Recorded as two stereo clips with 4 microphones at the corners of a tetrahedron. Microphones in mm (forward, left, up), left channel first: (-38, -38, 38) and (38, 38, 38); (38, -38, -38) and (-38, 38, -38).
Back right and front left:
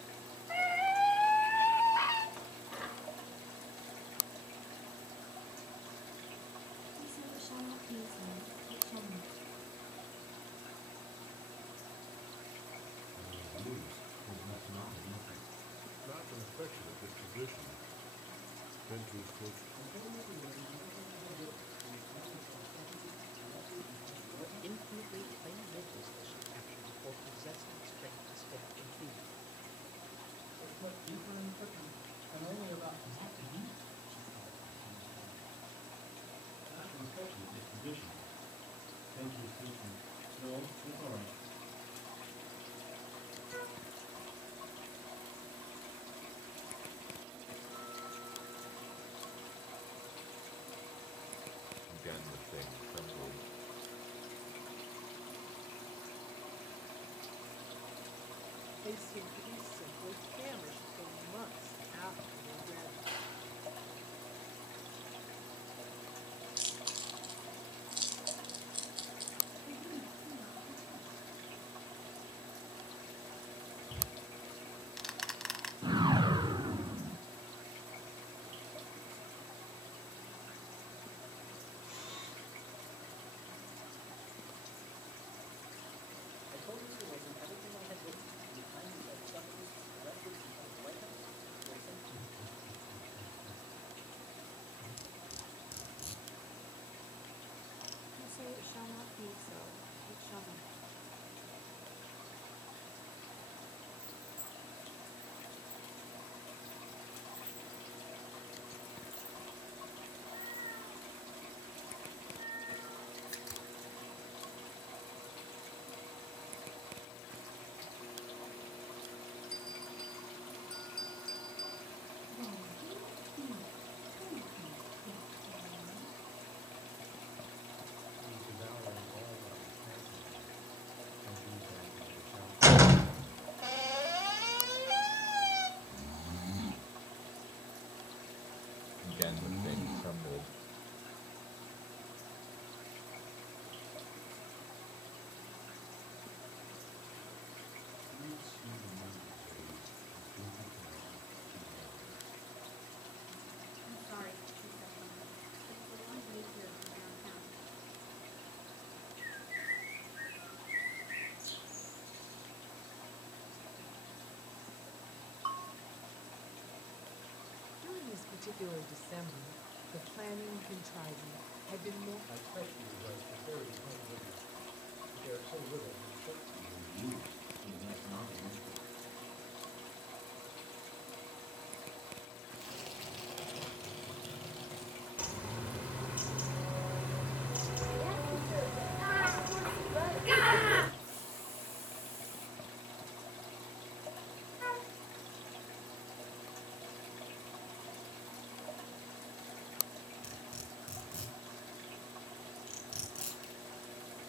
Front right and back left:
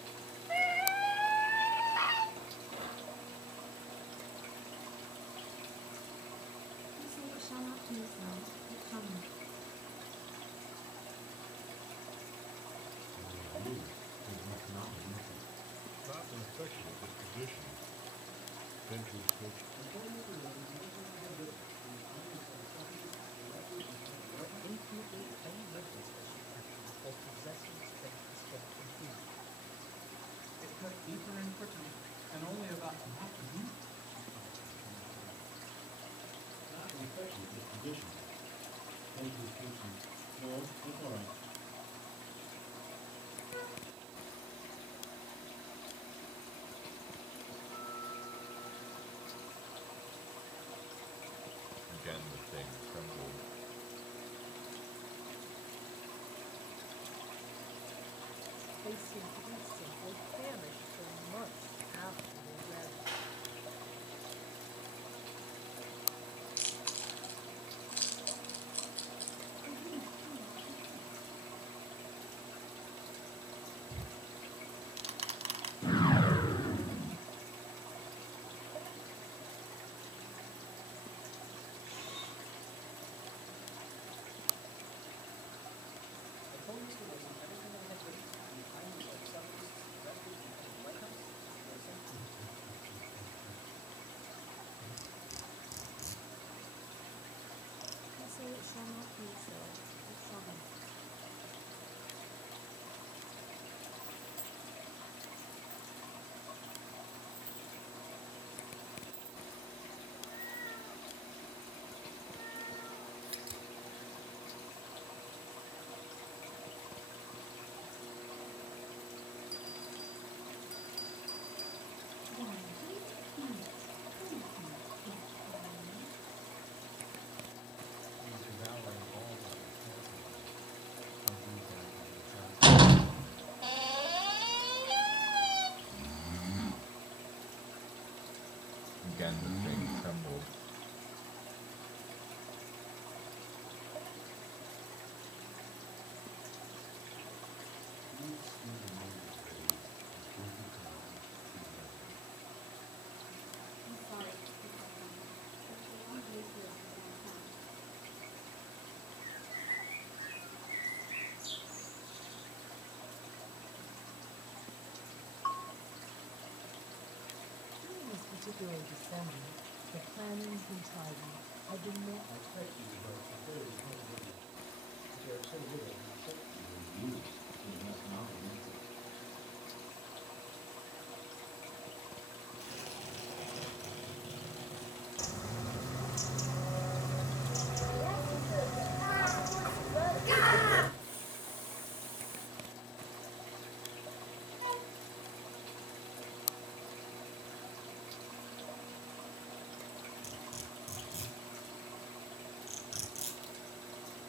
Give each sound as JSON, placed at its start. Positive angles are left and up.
{"t": 0.5, "sound": "a scream", "azimuth_deg": 80, "distance_m": 1.0}
{"t": 2.4, "sound": "dishes clattering", "azimuth_deg": 130, "distance_m": 3.5}
{"t": 7.0, "sound": "a woman speaking", "azimuth_deg": 55, "distance_m": 3.0}
{"t": 13.2, "sound": "a man speaking", "azimuth_deg": 0, "distance_m": 6.5}
{"t": 16.0, "sound": "a man speaking", "azimuth_deg": 70, "distance_m": 0.9}
{"t": 19.8, "sound": "a man speaking", "azimuth_deg": 35, "distance_m": 5.0}
{"t": 24.4, "sound": "a man speaking", "azimuth_deg": -30, "distance_m": 0.9}
{"t": 30.6, "sound": "a man speaking", "azimuth_deg": 45, "distance_m": 2.5}
{"t": 33.0, "sound": "a man speaking", "azimuth_deg": 65, "distance_m": 3.0}
{"t": 36.7, "sound": "a man speaking", "azimuth_deg": -20, "distance_m": 8.0}
{"t": 43.5, "sound": "a flute", "azimuth_deg": -50, "distance_m": 4.0}
{"t": 47.7, "sound": "a guitar", "azimuth_deg": -15, "distance_m": 6.0}
{"t": 51.9, "sound": "a man speaking", "azimuth_deg": -145, "distance_m": 0.8}
{"t": 58.8, "sound": "a woman speaking", "azimuth_deg": -30, "distance_m": 1.3}
{"t": 63.0, "sound": "a clap", "azimuth_deg": 80, "distance_m": 4.5}
{"t": 66.6, "sound": "chewing", "azimuth_deg": 25, "distance_m": 1.8}
{"t": 69.6, "sound": "a woman speaking", "azimuth_deg": -30, "distance_m": 6.5}
{"t": 73.9, "sound": "ticking", "azimuth_deg": 140, "distance_m": 0.9}
{"t": 75.8, "sound": "a whoosh", "azimuth_deg": 0, "distance_m": 0.6}
{"t": 81.8, "sound": "a camera shutter", "azimuth_deg": -35, "distance_m": 8.5}
{"t": 86.5, "sound": "a man speaking", "azimuth_deg": -20, "distance_m": 2.0}
{"t": 92.1, "sound": "laughter", "azimuth_deg": -65, "distance_m": 6.5}
{"t": 95.0, "sound": "cutlery clinking", "azimuth_deg": -105, "distance_m": 1.2}
{"t": 98.2, "sound": "a woman speaking", "azimuth_deg": -80, "distance_m": 0.9}
{"t": 104.0, "sound": "keys jangling", "azimuth_deg": 85, "distance_m": 3.5}
{"t": 110.1, "sound": "a cat meowing", "azimuth_deg": 5, "distance_m": 1.9}
{"t": 113.2, "sound": "a crack", "azimuth_deg": 165, "distance_m": 1.7}
{"t": 119.5, "sound": "a bell", "azimuth_deg": -55, "distance_m": 0.5}
{"t": 122.3, "sound": "a woman speaking", "azimuth_deg": -10, "distance_m": 2.5}
{"t": 128.2, "sound": "a man speaking", "azimuth_deg": -10, "distance_m": 2.0}
{"t": 132.6, "sound": "a door slam", "azimuth_deg": 105, "distance_m": 1.5}
{"t": 135.8, "sound": "snoring", "azimuth_deg": 35, "distance_m": 1.2}
{"t": 139.0, "sound": "a man speaking", "azimuth_deg": -95, "distance_m": 1.3}
{"t": 148.1, "sound": "a man speaking", "azimuth_deg": 5, "distance_m": 5.5}
{"t": 153.8, "sound": "a woman speaking", "azimuth_deg": -60, "distance_m": 5.0}
{"t": 159.2, "sound": "a bird", "azimuth_deg": 115, "distance_m": 3.0}
{"t": 165.4, "sound": "a bell", "azimuth_deg": 10, "distance_m": 0.6}
{"t": 167.8, "sound": "a woman speaking", "azimuth_deg": 140, "distance_m": 1.1}
{"t": 172.3, "sound": "a man speaking", "azimuth_deg": -55, "distance_m": 2.0}
{"t": 176.5, "sound": "a man speaking", "azimuth_deg": -40, "distance_m": 8.5}
{"t": 182.6, "sound": "tearing paper", "azimuth_deg": -45, "distance_m": 3.5}
{"t": 185.2, "sound": "a bird", "azimuth_deg": -20, "distance_m": 1.4}
{"t": 191.0, "sound": "a hiss", "azimuth_deg": 65, "distance_m": 1.4}
{"t": 194.6, "sound": "a flute", "azimuth_deg": 155, "distance_m": 0.8}
{"t": 200.2, "sound": "cutlery clinking", "azimuth_deg": -55, "distance_m": 3.0}